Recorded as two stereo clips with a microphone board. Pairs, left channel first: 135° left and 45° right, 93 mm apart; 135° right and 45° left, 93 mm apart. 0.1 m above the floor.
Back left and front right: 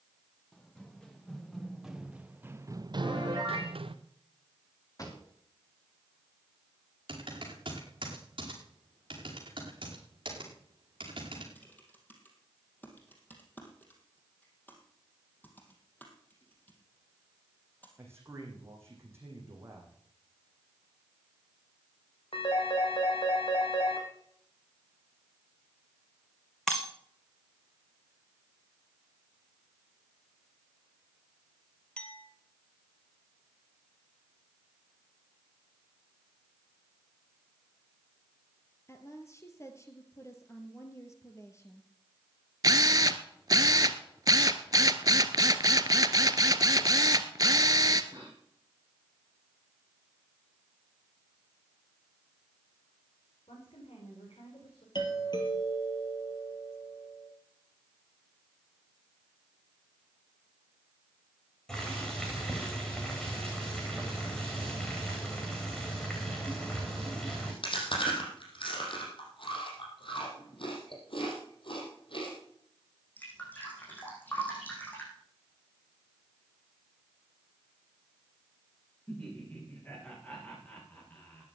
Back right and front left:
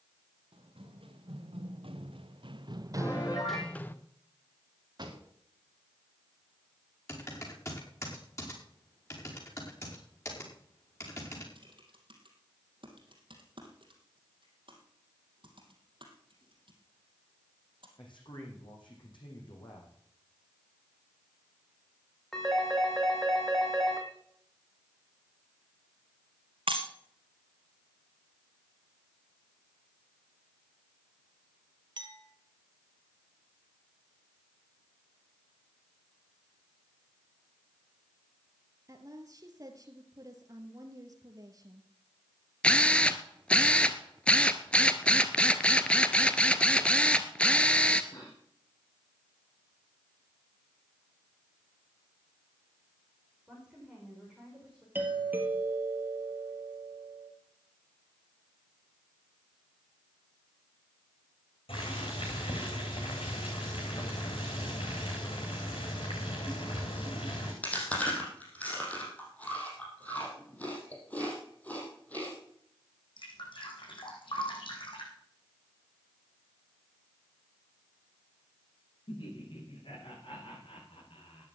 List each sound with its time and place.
0.5 s running footsteps: 55° left, 3 m; by 4.0 s 70° right, 1.2 m
3.0 s a piano: 90° right, 6 m
5.0 s a pop: 85° left, 3.5 m
7.1 s typing on a keyboard: 80° right, 5 m
11.6 s typing on a keyboard: 65° left, 3 m
18.0 s a man speaking: 105° right, 5 m
22.3 s a phone ringing: 140° left, 3 m
26.7 s breaking glass: 50° left, 2 m
32.0 s a clink: 60° left, 1.5 m
38.9 s a woman speaking: 85° left, 1.9 m
42.6 s a drill: 65° right, 0.7 m
48.1 s a cough: 95° right, 4 m
53.5 s a woman speaking: 125° left, 8 m
55.0 s a doorbell: 110° left, 3 m
61.7 s boiling: 140° right, 10 m
67.6 s chewing: 150° left, 4.5 m
73.2 s dripping: 155° right, 6 m
79.1 s laughter: 155° right, 7.5 m